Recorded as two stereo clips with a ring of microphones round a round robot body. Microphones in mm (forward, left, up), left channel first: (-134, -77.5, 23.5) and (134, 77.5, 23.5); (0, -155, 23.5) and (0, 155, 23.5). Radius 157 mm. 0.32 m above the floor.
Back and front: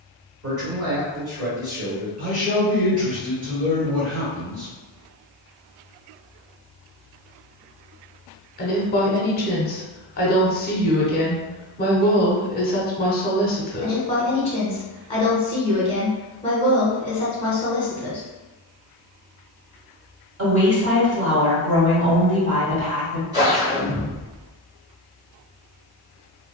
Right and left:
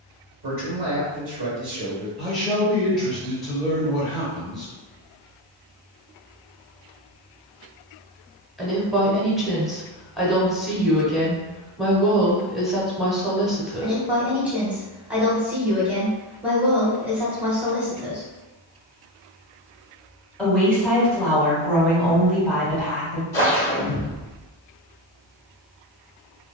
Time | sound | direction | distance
0.4 | a man speaking | 60° left | 1.8 m
2.2 | a man speaking | straight ahead | 1.1 m
8.6 | a woman speaking | straight behind | 1.0 m
13.8 | a woman speaking | 170° left | 1.3 m
20.4 | a woman speaking | 5° right | 1.9 m
23.3 | a whoosh | 25° right | 1.4 m